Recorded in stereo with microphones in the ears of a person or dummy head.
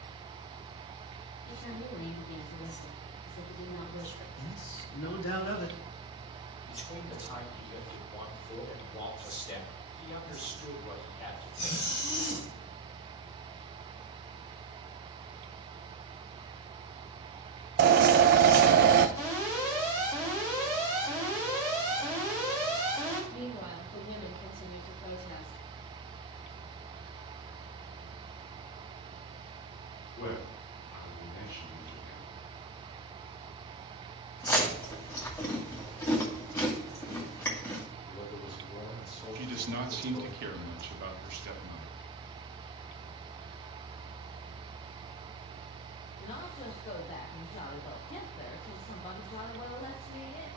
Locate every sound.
1.5 s a woman speaking: 60° left (ahead or behind), 3.5 m
4.4 s a man speaking: 80° left, 2 m
6.7 s a man speaking: 30° left (ahead or behind), 4 m
11.6 s a zipper: 70° left (ahead or behind), 3 m
17.8 s a drill: 55° right (ahead or behind), 0.6 m
19.2 s an alarm: 20° left (ahead or behind), 3.5 m
23.3 s a woman speaking: 40° left (ahead or behind), 3.5 m
30.2 s a man speaking: 55° left (ahead or behind), 3.5 m
34.4 s chewing: 15° left (ahead or behind), 2 m
38.0 s a man speaking: 20° left (ahead or behind), 4.5 m
39.4 s a man speaking: 55° right (ahead or behind), 1.4 m
46.2 s a woman speaking: 30° left (ahead or behind), 0.8 m